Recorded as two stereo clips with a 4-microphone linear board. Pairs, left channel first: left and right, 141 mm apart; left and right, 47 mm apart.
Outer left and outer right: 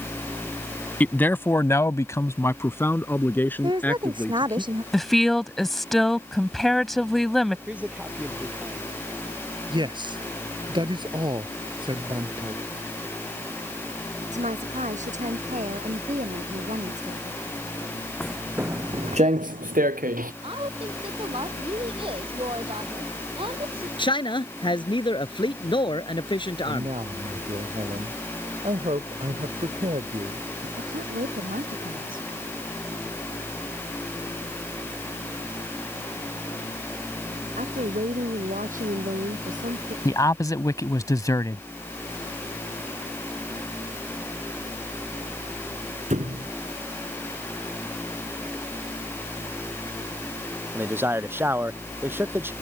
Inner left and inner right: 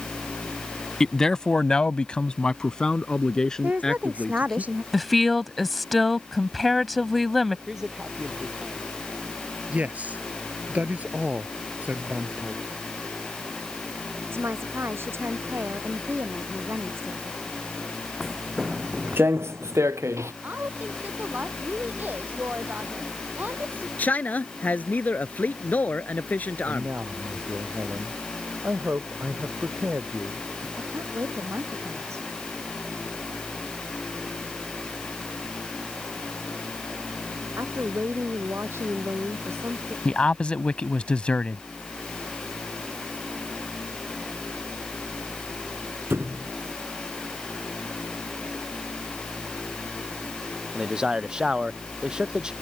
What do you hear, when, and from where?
1.0 s a man speaking: 10° left (ahead or behind)
3.6 s a woman speaking: 35° right (ahead or behind)
4.9 s a woman speaking: centre (ahead or behind)
7.7 s a man speaking: 10° right (ahead or behind)
9.7 s a man speaking: 35° right (ahead or behind)
14.3 s a woman speaking: 55° right (ahead or behind)
18.2 s footsteps: 5° left (ahead or behind); by 20.3 s 75° right (ahead or behind)
20.4 s a woman speaking: 40° right (ahead or behind)
24.0 s a man speaking: 35° left (ahead or behind)
26.6 s a man speaking: 45° right (ahead or behind)
30.8 s a woman speaking: 80° right
37.6 s a woman speaking: 65° right (ahead or behind)
40.0 s a man speaking: 25° left (ahead or behind)
46.1 s a squeak: 65° right (ahead or behind)
50.8 s a man speaking: 15° right (ahead or behind)